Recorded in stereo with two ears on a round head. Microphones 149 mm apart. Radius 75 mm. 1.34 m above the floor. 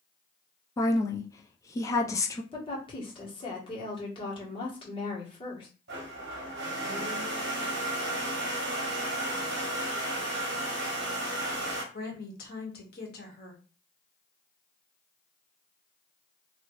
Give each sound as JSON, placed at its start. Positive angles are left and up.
{"t": 0.8, "sound": "a woman speaking", "side_deg": 20, "distance_m": 0.5}
{"t": 2.5, "sound": "a woman speaking", "side_deg": 30, "distance_m": 1.5}
{"t": 5.9, "sound": "a blender", "side_deg": -75, "distance_m": 0.9}
{"t": 11.9, "sound": "a woman speaking", "side_deg": 55, "distance_m": 1.3}